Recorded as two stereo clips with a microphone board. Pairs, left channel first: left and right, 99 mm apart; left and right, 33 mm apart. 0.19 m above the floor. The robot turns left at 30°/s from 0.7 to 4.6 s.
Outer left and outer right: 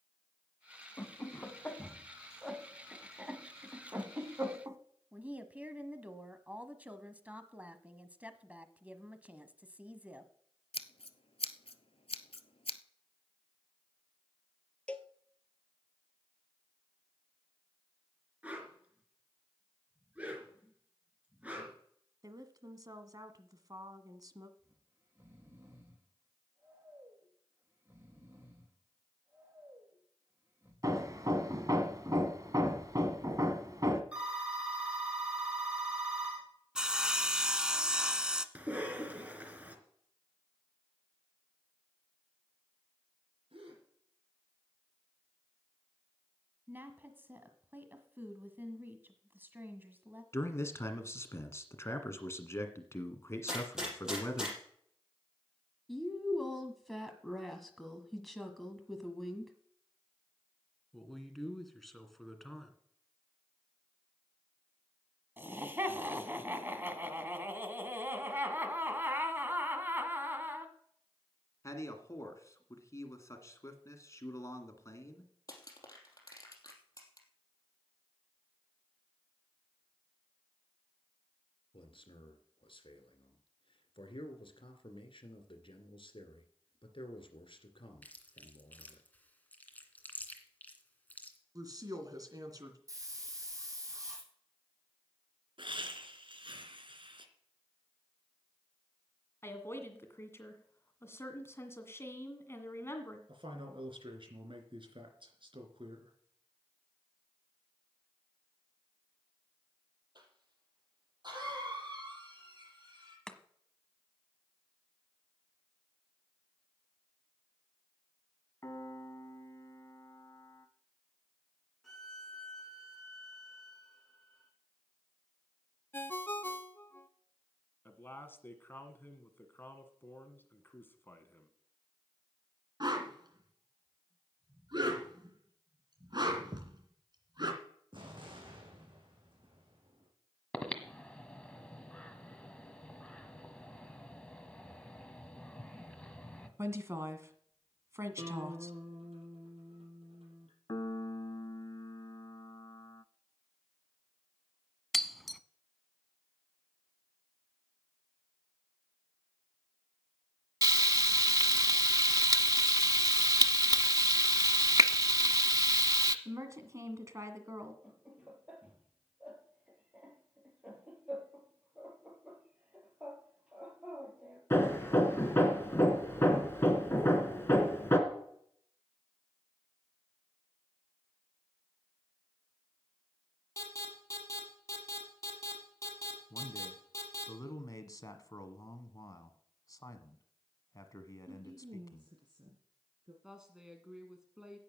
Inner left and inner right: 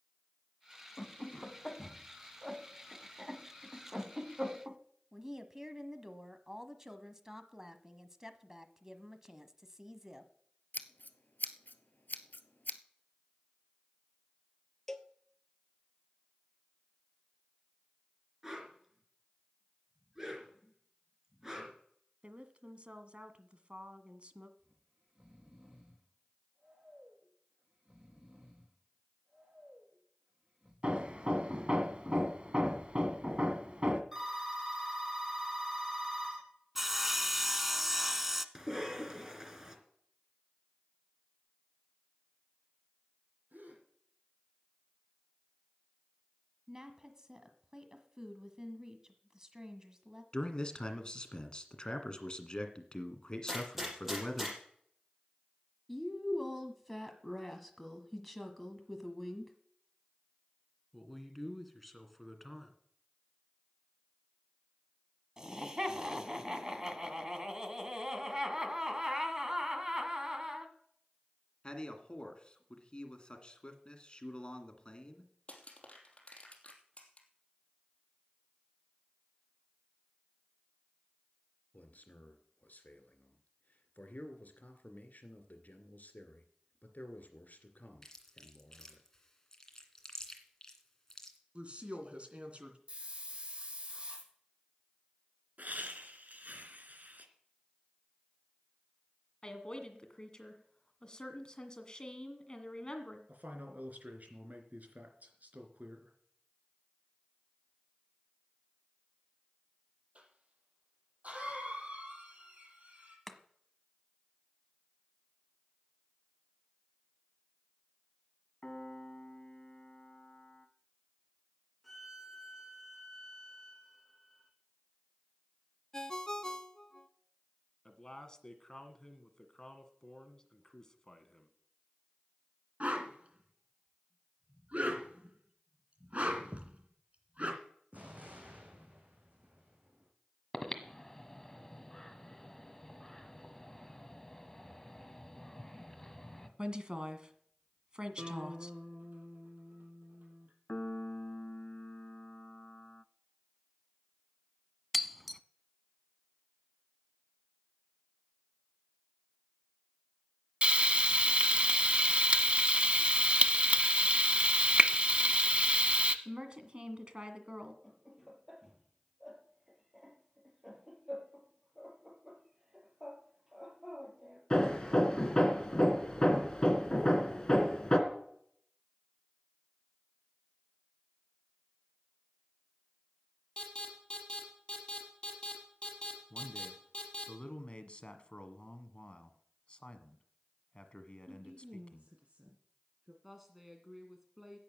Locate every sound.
1.0 s laughter: 25° left (ahead or behind), 1.2 m; by 4.8 s 30° right (ahead or behind), 1.2 m
5.1 s a woman speaking: 15° right (ahead or behind), 1.1 m
10.7 s scissors: 80° left, 0.8 m
14.9 s a cowbell: 15° left (ahead or behind), 1.0 m
18.4 s a whoosh: 15° right (ahead or behind), 3.5 m
22.2 s a woman speaking: 40° right (ahead or behind), 1.2 m
24.6 s snoring: 30° right (ahead or behind), 4.5 m
30.8 s hammering: 35° right (ahead or behind), 1.4 m
34.1 s a phone ringing: 10° right (ahead or behind), 4.5 m
36.8 s sawing: 10° right (ahead or behind), 0.8 m
38.5 s a cough: 15° right (ahead or behind), 3 m
43.5 s a gasp: 75° right (ahead or behind), 6.5 m
46.7 s a woman speaking: 20° right (ahead or behind), 1.7 m
50.3 s a man speaking: 30° left (ahead or behind), 1.5 m
53.5 s a gunshot: 10° right (ahead or behind), 5.5 m
55.9 s a woman speaking: centre (ahead or behind), 1.4 m
60.9 s a man speaking: centre (ahead or behind), 2 m
65.4 s laughter: 20° right (ahead or behind), 1.8 m
71.6 s a man speaking: 30° left (ahead or behind), 2 m
75.5 s crushing: 35° left (ahead or behind), 3 m
81.7 s a man speaking: 60° left (ahead or behind), 2 m
88.0 s chewing: 15° left (ahead or behind), 2.5 m
91.5 s a woman speaking: 40° right (ahead or behind), 2.5 m
92.9 s a hiss: 35° right (ahead or behind), 3.5 m
95.6 s laughter: 60° right (ahead or behind), 2.5 m
99.4 s a woman speaking: 25° left (ahead or behind), 1.9 m
103.3 s a man speaking: 60° right (ahead or behind), 3.5 m
110.2 s a cough: 45° right (ahead or behind), 6 m
113.3 s chopping: 10° left (ahead or behind), 1.2 m
118.6 s a piano: 35° left (ahead or behind), 1.2 m
121.8 s a violin: 5° left (ahead or behind), 2.5 m
125.9 s a ringtone: 20° left (ahead or behind), 0.7 m
127.8 s a man speaking: 20° left (ahead or behind), 1.7 m
132.8 s a whoosh: 45° right (ahead or behind), 2.5 m
136.5 s a thud: 85° right, 1.1 m
137.9 s an explosion: 55° right (ahead or behind), 3.5 m
140.5 s breathing: 10° left (ahead or behind), 1.5 m
146.6 s a woman speaking: 30° right (ahead or behind), 1.5 m
148.2 s a guitar: 75° right (ahead or behind), 3 m
150.7 s a piano: 45° left (ahead or behind), 0.5 m
154.9 s breaking glass: centre (ahead or behind), 0.5 m
160.6 s frying: 40° right (ahead or behind), 0.7 m
166.2 s a woman speaking: 30° right (ahead or behind), 2 m
167.8 s laughter: 10° right (ahead or behind), 4.5 m
174.5 s hammering: 25° left (ahead or behind), 2.5 m
183.6 s an alarm: 30° left (ahead or behind), 6 m
186.3 s a man speaking: 40° left (ahead or behind), 1.3 m
191.3 s a woman speaking: 55° right (ahead or behind), 1.9 m
193.2 s a woman speaking: 5° right (ahead or behind), 1.4 m